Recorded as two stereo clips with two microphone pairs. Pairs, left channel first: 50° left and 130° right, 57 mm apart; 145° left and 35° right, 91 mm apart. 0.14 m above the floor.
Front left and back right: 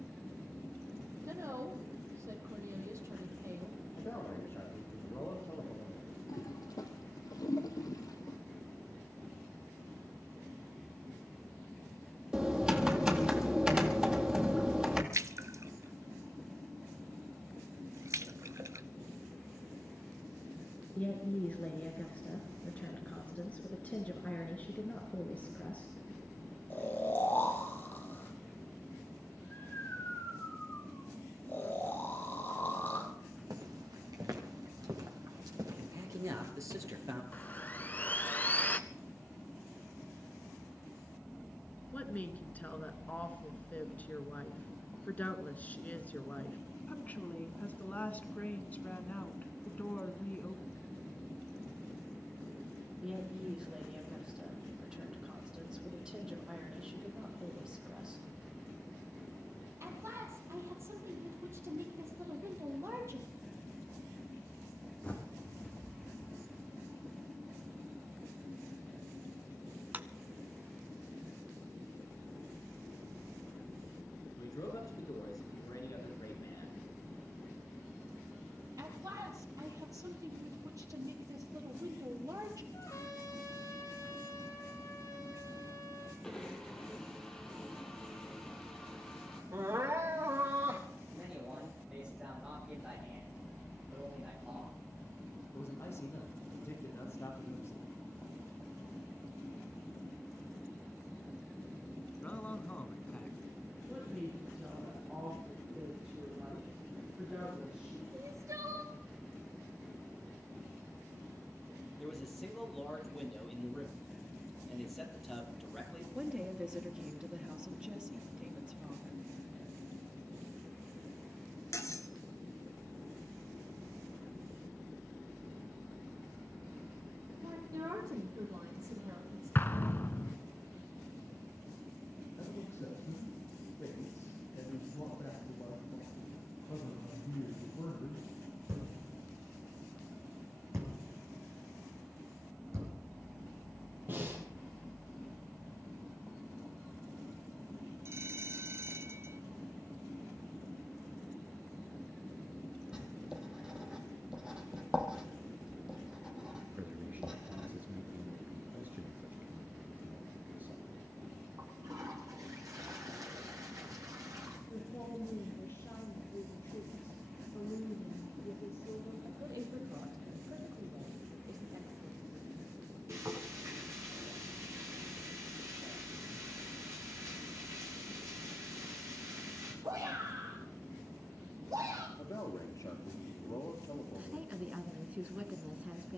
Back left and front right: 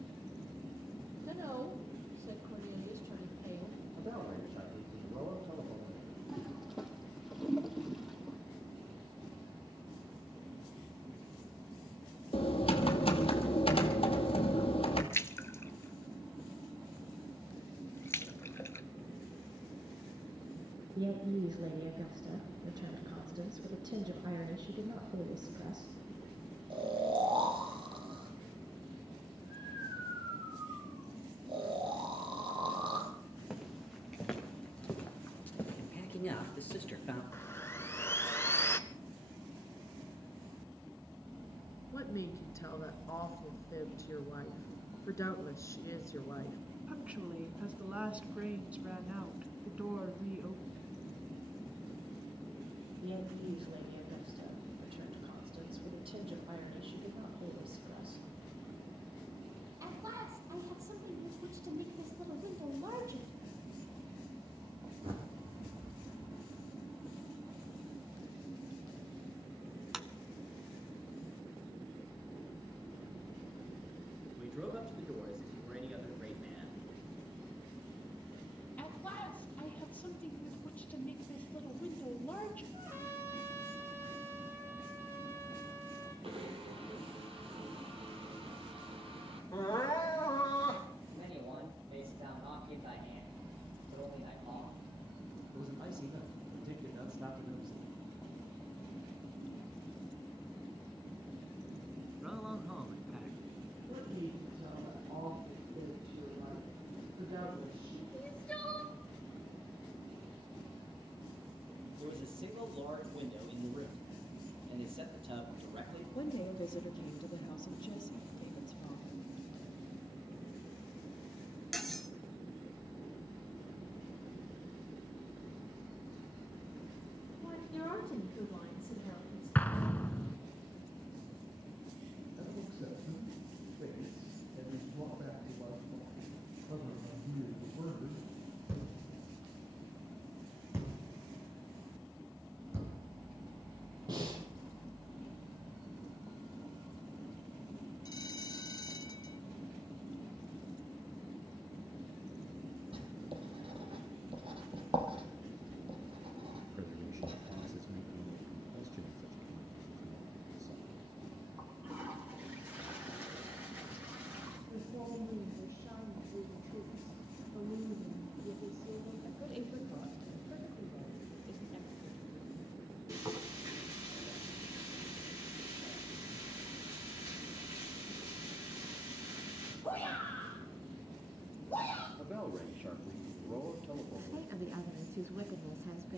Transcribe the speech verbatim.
Hello, said Cornelius, turning pale. Bell rang sharply from the row of telephone. Yet use Lady Augusta, returned Constance, with a tinge of irony she could not wholly suppress. Packing up, the sister found... What made you tell that awful fib to your wife? For doubtless she is your wife. Punctually, as the last grains ran out, the door reopened. Yet use Lady Augusta, returned Constance, with a tinge of irony she could not wholly suppress. At last, I have something with which to make this little window larger. We drove up to the door as if he were any other great man. At last, I have something with which to make this little window larger. Many a one mayst thou knock in thy hand, but only thy paw. It was an icy night, but Dick did not stop to notice it. Run along home and pack. What made you tell that awful fib to your wife? For doubtless she... There was a single large window in the room, and they set the tub directly... One day a visitor came to the house of Jesse, David's father. Why, there aren't any good wines, said Harold hastily. At look certain, face, and is brought back to life by clever ideas of words. Preservation of process might be an open question in such counties as Norfolk and Suffolk. The full moon was shining through the trees, illumining with a silver... A good apricot, when perfectly ripe, is an excellent fruit. A bell rang sharply from the row of telephones. The fate of the others whose wickedness has been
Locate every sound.
1.2 s a woman speaking: 95° right, 4.5 m
4.0 s a man speaking: 5° right, 4.5 m
6.3 s a toilet flushing: 50° left, 1.5 m
12.3 s typing on a keyboard: 155° left, 1.8 m
15.1 s a splash: 150° right, 0.6 m
20.9 s a woman speaking: 10° right, 2.5 m
26.7 s snoring: 5° right, 3.5 m
33.5 s footsteps: 120° right, 3.5 m; by 36.8 s 150° right, 6 m
35.8 s a man speaking: 145° right, 3 m
37.3 s sawing: 95° left, 0.8 m
41.9 s a woman speaking: 105° left, 1.7 m
46.9 s a woman speaking: 20° left, 1.2 m
50.7 s a squeak: 15° left, 5.5 m
53.0 s a woman speaking: 50° right, 5 m
59.8 s a man speaking: 90° right, 3.5 m
65.0 s a bird: 20° right, 4.5 m
69.9 s a clap: 120° right, 0.9 m
74.4 s a man speaking: 45° left, 6 m
78.8 s a man speaking: 140° right, 4.5 m
82.7 s a trumpet: 30° left, 3.5 m
86.2 s a blender: 30° right, 3 m
89.5 s crying: 150° right, 5.5 m
91.1 s a man speaking: 55° right, 8 m
95.5 s a man speaking: straight ahead, 6 m
102.2 s a man speaking: 40° left, 1.1 m
103.9 s a woman speaking: 50° right, 7.5 m
108.1 s crying: 140° right, 1.6 m
112.0 s a man speaking: 40° right, 4.5 m
116.2 s a woman speaking: 165° left, 2.5 m
121.7 s cutlery clinking: 55° left, 1.3 m
127.4 s a woman speaking: 135° right, 4.5 m
129.6 s an explosion: 80° left, 0.7 m
132.4 s a man speaking: straight ahead, 5.5 m
138.7 s a thud: 95° right, 5 m
144.1 s breathing: 75° right, 5.5 m
148.1 s a bell: 170° right, 0.5 m
152.9 s writing: 55° right, 3.5 m
156.7 s a man speaking: 80° right, 1.8 m
161.6 s a toilet flushing: 105° right, 8 m
164.7 s a woman speaking: 15° left, 2.5 m
169.2 s a woman speaking: 120° right, 5 m
173.1 s frying: 90° right, 9.5 m
179.8 s a shout: 145° right, 4.5 m
182.2 s a man speaking: 40° left, 4 m
184.1 s a woman speaking: 80° right, 1.4 m